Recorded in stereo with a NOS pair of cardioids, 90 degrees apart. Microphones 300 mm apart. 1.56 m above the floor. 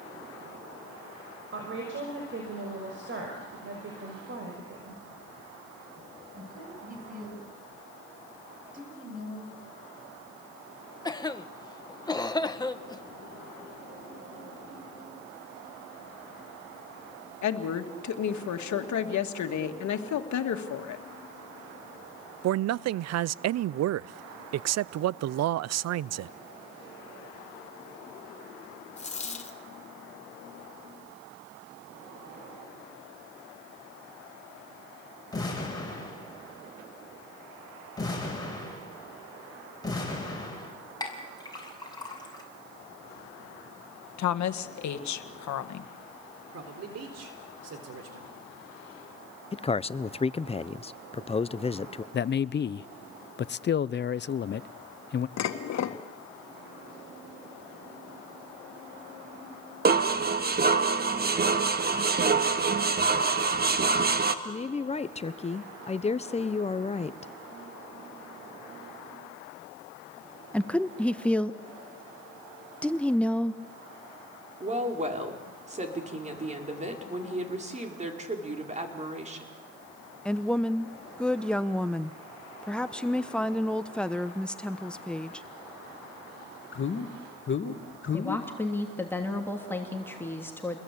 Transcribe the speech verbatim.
Uh, Rachel had given a little start. Had given a try again. Okay. If you do you know Edward took me for a short drive yesterday, and I felt better for it. For nothing has any worth except what the law assigns it. Thomas H. Carling. Probably beach, says the Richmond. Kit Carson, with three companions, proposed a visit to... That may be, but still there is a limit in what... You may be right, Turkey. I dare say you are right. And couldn't he feel... Didn't he know... Well, well, said the king at the end of it, when he had received their tribute of admiration. And woman, good young woman, perhaps you may find an old feather of Miss Temple's page. Who? Who? Who? They walked beneath the venerable flanking trees toward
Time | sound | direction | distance
1.5 | a woman speaking | 40° right | 6 m
6.3 | a woman speaking | 25° right | 10 m
11.1 | a cough | 15° left | 1.8 m
17.4 | a woman speaking | 65° left | 2.5 m
22.4 | a man speaking | 60° right | 0.5 m
29.0 | a dropped coin | 25° left | 2.5 m
35.3 | an explosion | 10° left | 8 m
41.0 | a clink | 15° left | 6.5 m
44.2 | a woman speaking | 65° left | 1.8 m
46.5 | a man speaking | 55° right | 4 m
49.5 | a man speaking | 20° left | 0.8 m
52.1 | a man speaking | 35° left | 0.6 m
55.4 | dishes clattering | 65° left | 1.8 m
59.9 | dishes clattering | 30° right | 1.8 m
64.5 | a woman speaking | 20° left | 0.9 m
70.5 | a woman speaking | 5° left | 1.2 m
74.6 | a woman speaking | 25° right | 5 m
80.2 | a woman speaking | 5° left | 0.9 m
86.7 | a man speaking | 40° left | 2 m
88.1 | a woman speaking | 5° left | 2.5 m